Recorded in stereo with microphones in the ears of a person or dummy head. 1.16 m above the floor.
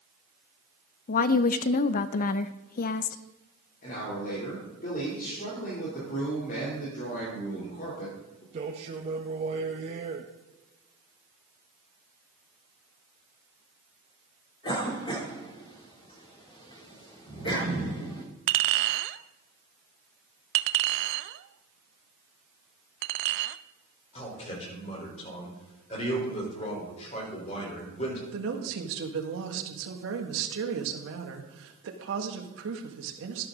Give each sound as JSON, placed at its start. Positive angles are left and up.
{"t": 1.1, "sound": "a woman speaking", "side_deg": 55, "distance_m": 0.6}
{"t": 3.8, "sound": "a man speaking", "side_deg": 45, "distance_m": 3.0}
{"t": 8.5, "sound": "a man speaking", "side_deg": -35, "distance_m": 1.1}
{"t": 14.7, "sound": "a cough", "side_deg": 30, "distance_m": 3.0}
{"t": 18.5, "sound": "a clink", "side_deg": -65, "distance_m": 0.7}
{"t": 24.1, "sound": "a man speaking", "side_deg": 30, "distance_m": 4.5}
{"t": 28.3, "sound": "a woman speaking", "side_deg": -70, "distance_m": 1.9}